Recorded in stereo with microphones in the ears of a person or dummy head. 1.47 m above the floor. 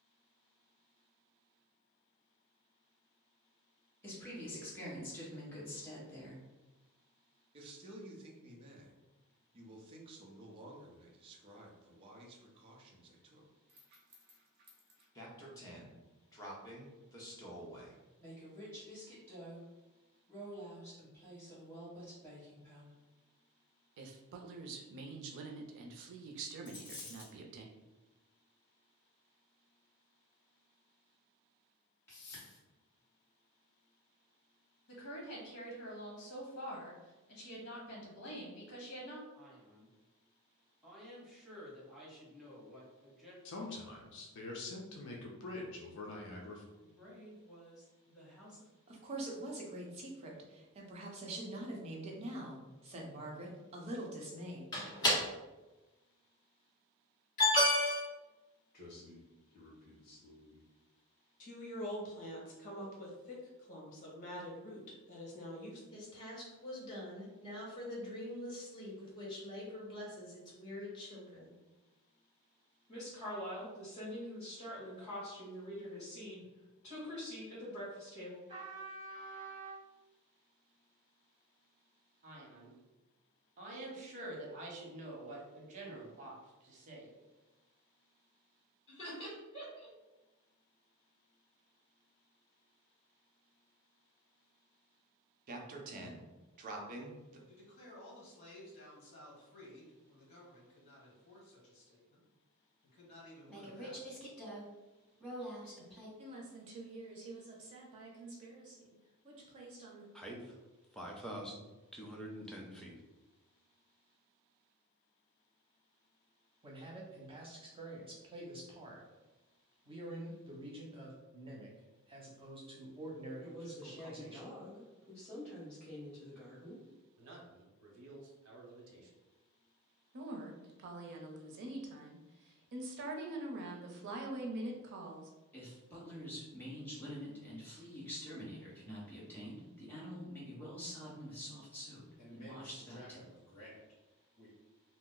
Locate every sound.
4.0 s a woman speaking: 10° left (ahead or behind), 1.3 m
7.5 s a man speaking: 30° right (ahead or behind), 0.7 m
13.7 s a rattle: 55° right (ahead or behind), 0.7 m
15.2 s a man speaking: 20° left (ahead or behind), 1.0 m
18.2 s a woman speaking: 10° left (ahead or behind), 1.3 m
24.0 s a man speaking: 65° right (ahead or behind), 0.5 m
26.6 s a dropped coin: 15° left (ahead or behind), 1.9 m
32.1 s a whoosh: 10° left (ahead or behind), 1.8 m
34.9 s a woman speaking: 60° left (ahead or behind), 0.9 m
39.4 s a man speaking: centre (ahead or behind), 1.1 m
43.5 s a man speaking: 70° left (ahead or behind), 0.5 m
46.8 s a woman speaking: 5° right (ahead or behind), 1.6 m
48.9 s a woman speaking: 35° right (ahead or behind), 0.8 m
54.7 s a door slam: 20° left (ahead or behind), 0.7 m
57.4 s an alarm: 40° left (ahead or behind), 1.8 m
58.7 s a man speaking: 45° left (ahead or behind), 1.0 m
61.4 s a woman speaking: 45° left (ahead or behind), 1.3 m
65.9 s a woman speaking: 25° left (ahead or behind), 1.6 m
72.9 s a woman speaking: 40° left (ahead or behind), 1.3 m
78.5 s a trumpet: 20° right (ahead or behind), 1.2 m
82.2 s a man speaking: 45° right (ahead or behind), 1.1 m
88.9 s laughter: 35° left (ahead or behind), 1.6 m
95.5 s a man speaking: 45° right (ahead or behind), 0.8 m
97.5 s a man speaking: 35° left (ahead or behind), 1.8 m
103.5 s a woman speaking: 5° left (ahead or behind), 2.0 m
106.2 s a woman speaking: 30° right (ahead or behind), 0.6 m
110.2 s a man speaking: centre (ahead or behind), 0.5 m
116.6 s a man speaking: 25° right (ahead or behind), 0.7 m
123.4 s a woman speaking: 5° left (ahead or behind), 1.0 m
127.2 s a man speaking: 80° right, 0.9 m
130.1 s a woman speaking: 60° right (ahead or behind), 0.6 m
135.5 s a man speaking: 10° left (ahead or behind), 1.1 m
142.2 s a man speaking: 45° left (ahead or behind), 1.3 m